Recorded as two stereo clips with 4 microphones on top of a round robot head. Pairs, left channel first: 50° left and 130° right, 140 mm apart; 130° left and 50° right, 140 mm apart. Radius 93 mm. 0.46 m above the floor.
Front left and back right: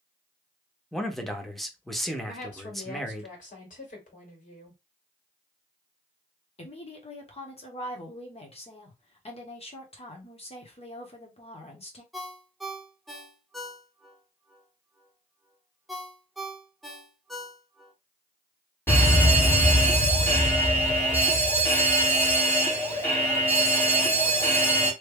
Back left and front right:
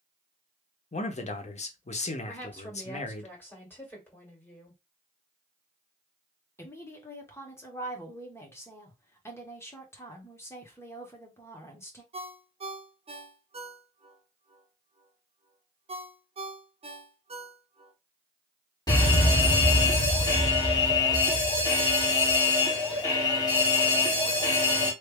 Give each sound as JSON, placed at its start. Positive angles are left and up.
{"t": 0.9, "sound": "a man speaking", "azimuth_deg": 140, "distance_m": 1.0}
{"t": 2.3, "sound": "a woman speaking", "azimuth_deg": 55, "distance_m": 2.5}
{"t": 6.6, "sound": "a woman speaking", "azimuth_deg": 65, "distance_m": 1.5}
{"t": 12.1, "sound": "a ringtone", "azimuth_deg": -35, "distance_m": 0.9}
{"t": 18.9, "sound": "a fire alarm", "azimuth_deg": 110, "distance_m": 2.0}